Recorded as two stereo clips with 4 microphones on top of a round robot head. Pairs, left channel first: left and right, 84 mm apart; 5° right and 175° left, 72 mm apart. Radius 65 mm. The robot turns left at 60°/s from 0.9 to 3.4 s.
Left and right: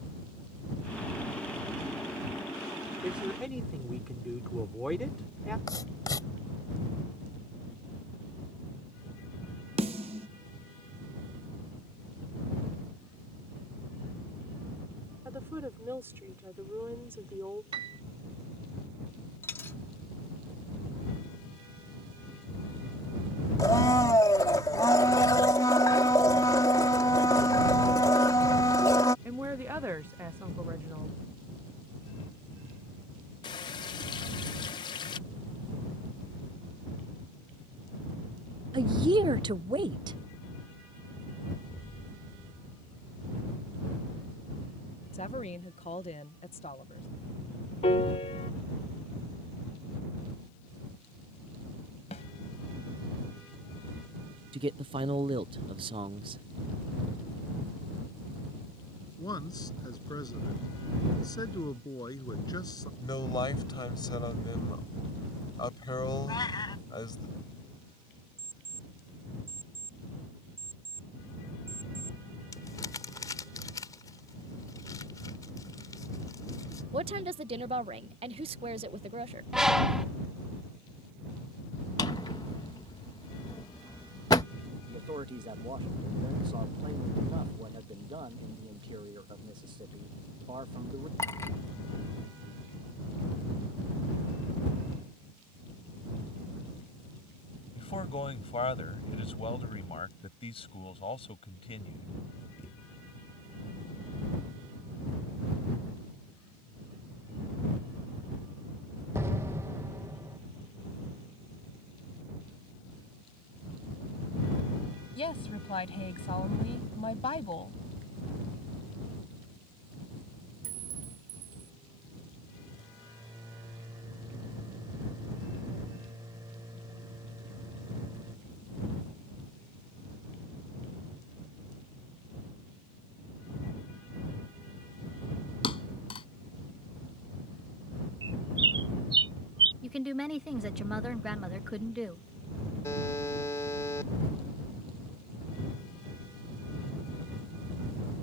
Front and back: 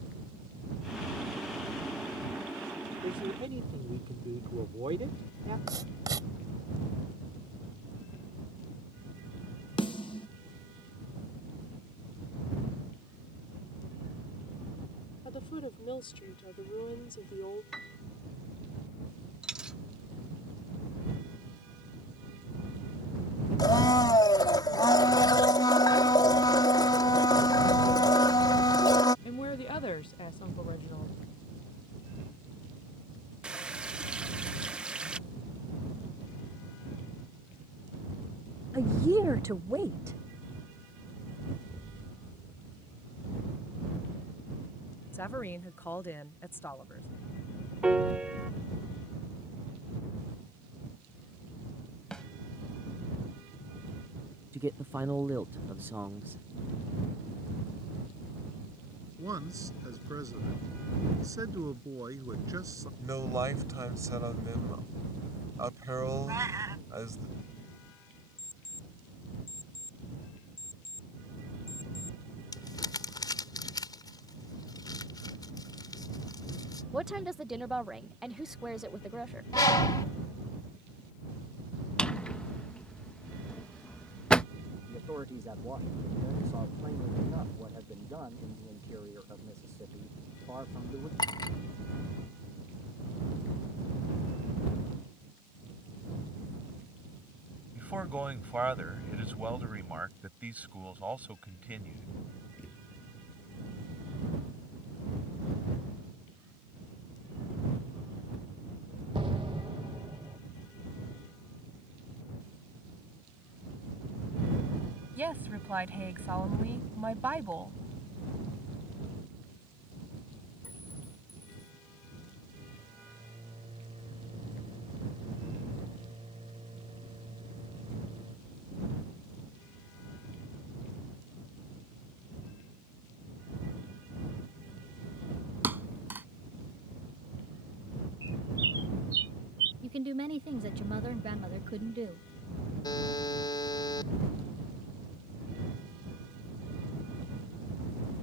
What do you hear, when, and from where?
3.0 s a man speaking: 160° right; by 5.6 s 175° left
5.7 s writing: 140° left
9.8 s a snare drum: 50° right
15.2 s a woman speaking: 20° right
17.7 s a piano: 90° right
19.4 s a dropped coin: 110° left
23.6 s a blender: 25° left
29.2 s a woman speaking: 20° right
33.4 s a running tap: 105° left
38.7 s a woman speaking: 115° right
41.5 s an explosion: 25° left
45.1 s a woman speaking: 55° left
47.8 s a piano: 100° left
52.1 s a snare drum: 75° left
54.5 s a man speaking: 110° right
59.2 s a man speaking: 135° left
63.0 s a man speaking: 130° left
66.3 s a cat meowing: 130° left
68.4 s an alarm clock: 20° right
72.5 s crumpling: 25° left
76.9 s a woman speaking: 100° right
79.5 s a bird: 5° right
82.0 s a drawer: 65° left
84.9 s a man speaking: 120° right
91.2 s a clink: 20° left
97.8 s a man speaking: 105° left
102.6 s a thud: 65° left
109.2 s an explosion: 145° right
115.2 s a woman speaking: 110° left
120.6 s a clink: 80° right
122.8 s a microwave: 140° right
135.6 s a thud: 110° left
138.2 s a bird: 125° right
139.8 s a woman speaking: 175° right
142.8 s a buzzer: 20° left